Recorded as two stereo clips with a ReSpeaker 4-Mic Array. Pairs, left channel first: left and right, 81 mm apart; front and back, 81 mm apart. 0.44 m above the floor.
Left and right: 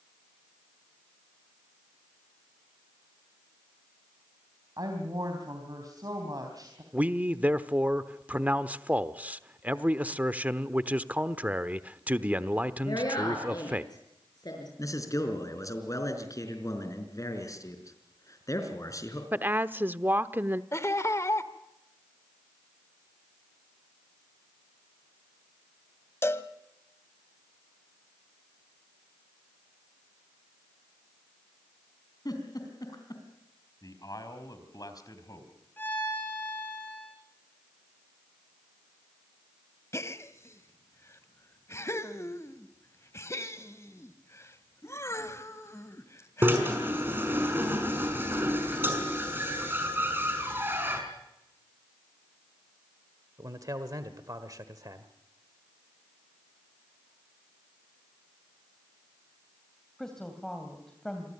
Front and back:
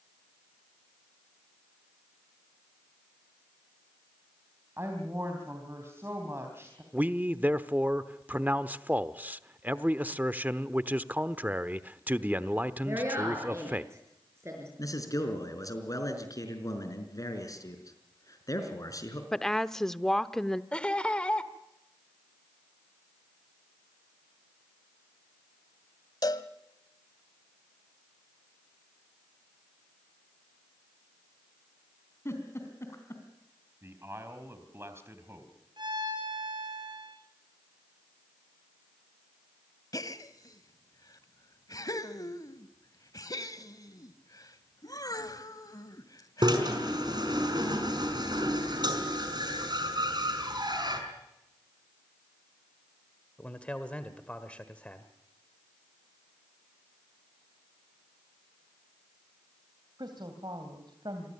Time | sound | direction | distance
4.8 | a woman speaking | 125° right | 3.5 m
6.9 | a man speaking | 140° right | 1.0 m
12.8 | a woman speaking | 125° left | 5.5 m
14.8 | a man speaking | 45° left | 5 m
19.3 | a woman speaking | 75° right | 0.8 m
20.7 | laughter | 70° left | 1.6 m
26.2 | a cowbell | 35° left | 1.4 m
32.2 | a giggle | 55° left | 4.5 m
33.8 | a man speaking | 125° left | 4 m
35.8 | a violin | 155° left | 5 m
39.9 | a gasp | 40° left | 1.4 m
46.4 | a drill | 155° right | 5 m
53.4 | a man speaking | 70° right | 1.5 m
60.0 | a woman speaking | 175° left | 3 m